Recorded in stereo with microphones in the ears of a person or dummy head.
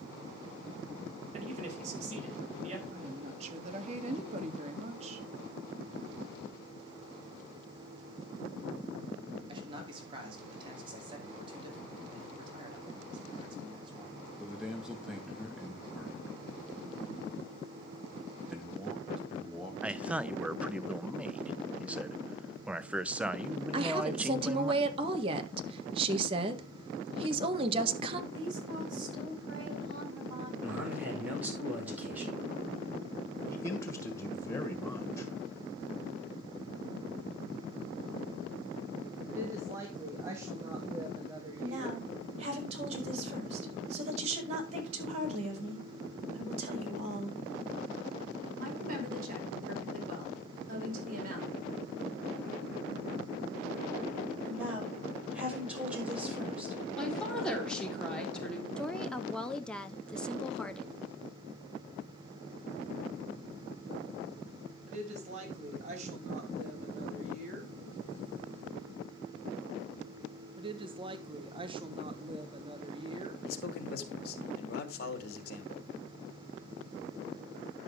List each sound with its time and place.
1.3 s a man speaking: 45° right (ahead or behind), 5 m
2.9 s a woman speaking: 40° right (ahead or behind), 1.8 m
9.5 s a man speaking: 35° right (ahead or behind), 2.5 m
14.4 s a man speaking: 5° right (ahead or behind), 2 m
19.8 s a man speaking: 5° right (ahead or behind), 0.7 m
23.7 s a woman speaking: 35° right (ahead or behind), 1.6 m
28.3 s a woman speaking: 30° right (ahead or behind), 10 m
30.6 s a man speaking: 10° right (ahead or behind), 5.5 m
33.5 s a man speaking: 15° left (ahead or behind), 2 m
39.3 s a woman speaking: 20° right (ahead or behind), 2.0 m
41.6 s a woman speaking: 40° right (ahead or behind), 5.5 m
48.6 s a woman speaking: 55° right (ahead or behind), 5 m
54.5 s a woman speaking: 10° right (ahead or behind), 6 m
57.0 s a woman speaking: 5° left (ahead or behind), 3.5 m
58.8 s a woman speaking: centre (ahead or behind), 0.7 m
64.8 s a woman speaking: 45° right (ahead or behind), 5.5 m
70.6 s a woman speaking: 30° right (ahead or behind), 0.8 m
73.5 s a man speaking: 60° left (ahead or behind), 2.5 m